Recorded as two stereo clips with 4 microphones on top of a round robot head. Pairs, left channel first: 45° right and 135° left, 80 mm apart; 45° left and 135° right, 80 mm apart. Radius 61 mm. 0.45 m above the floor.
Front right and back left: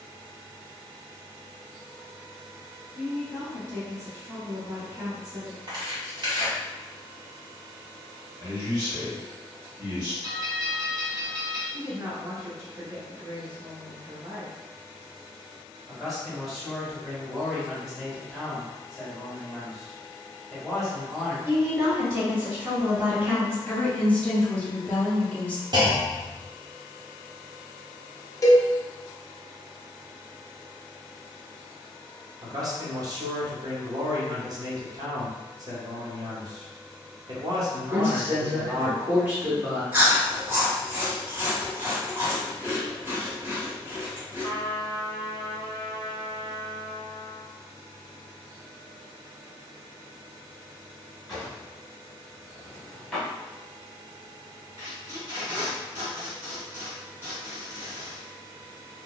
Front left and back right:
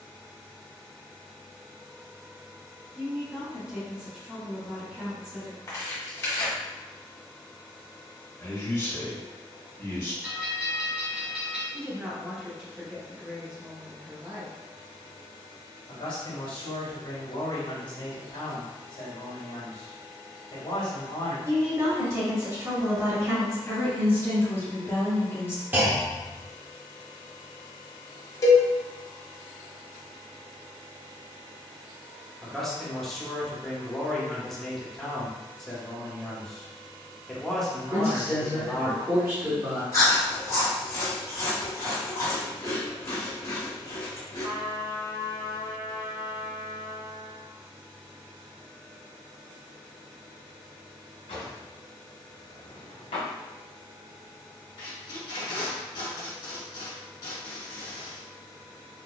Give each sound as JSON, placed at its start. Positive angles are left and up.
{"t": 3.0, "sound": "a woman speaking", "azimuth_deg": 155, "distance_m": 1.3}
{"t": 5.7, "sound": "tearing paper", "azimuth_deg": 95, "distance_m": 1.5}
{"t": 8.4, "sound": "a man speaking", "azimuth_deg": 100, "distance_m": 1.6}
{"t": 10.2, "sound": "a bell", "azimuth_deg": 155, "distance_m": 1.4}
{"t": 11.7, "sound": "a woman speaking", "azimuth_deg": 160, "distance_m": 0.8}
{"t": 15.9, "sound": "a man speaking", "azimuth_deg": 45, "distance_m": 1.5}
{"t": 21.4, "sound": "a woman speaking", "azimuth_deg": -165, "distance_m": 1.9}
{"t": 23.7, "sound": "a woman speaking", "azimuth_deg": 10, "distance_m": 1.3}
{"t": 25.7, "sound": "a clunk", "azimuth_deg": 160, "distance_m": 1.0}
{"t": 28.4, "sound": "a cowbell", "azimuth_deg": 0, "distance_m": 0.7}
{"t": 32.4, "sound": "a man speaking", "azimuth_deg": 130, "distance_m": 1.0}
{"t": 37.9, "sound": "a man speaking", "azimuth_deg": -175, "distance_m": 1.4}
{"t": 39.9, "sound": "chewing", "azimuth_deg": 75, "distance_m": 2.0}
{"t": 44.4, "sound": "a trumpet", "azimuth_deg": -120, "distance_m": 1.3}
{"t": 51.3, "sound": "a drawer", "azimuth_deg": 45, "distance_m": 1.2}
{"t": 54.8, "sound": "tape being pulled", "azimuth_deg": 70, "distance_m": 1.7}